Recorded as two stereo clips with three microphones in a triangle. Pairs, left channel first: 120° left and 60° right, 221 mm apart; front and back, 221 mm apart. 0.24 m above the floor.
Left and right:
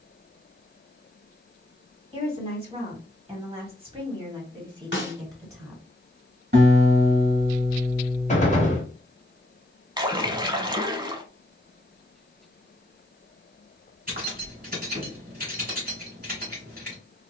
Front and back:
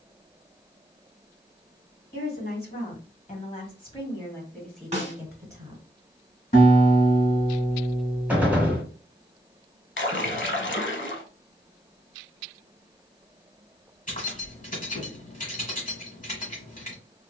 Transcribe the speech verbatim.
Here is a nice round, and the last spring we are likely to see when we get to the top.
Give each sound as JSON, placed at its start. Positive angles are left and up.
{"t": 2.1, "sound": "a woman speaking", "azimuth_deg": -5, "distance_m": 2.0}
{"t": 4.9, "sound": "a snare drum", "azimuth_deg": 130, "distance_m": 1.3}
{"t": 6.5, "sound": "a guitar", "azimuth_deg": -35, "distance_m": 1.8}
{"t": 8.3, "sound": "a gunshot", "azimuth_deg": 100, "distance_m": 1.3}
{"t": 10.0, "sound": "a splash", "azimuth_deg": 10, "distance_m": 0.6}
{"t": 14.1, "sound": "keys jangling", "azimuth_deg": -35, "distance_m": 1.3}